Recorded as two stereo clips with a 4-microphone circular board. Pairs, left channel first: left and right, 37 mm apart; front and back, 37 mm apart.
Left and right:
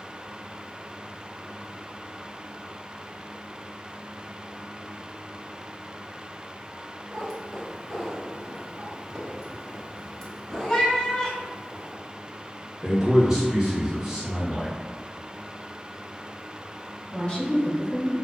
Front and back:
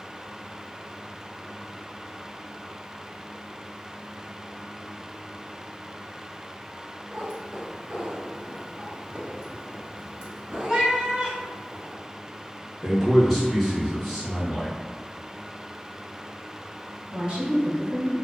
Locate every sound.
7.1 s a cat meowing: 150° left, 0.8 m
12.8 s a man speaking: 95° right, 1.2 m
17.1 s a woman speaking: 130° left, 1.9 m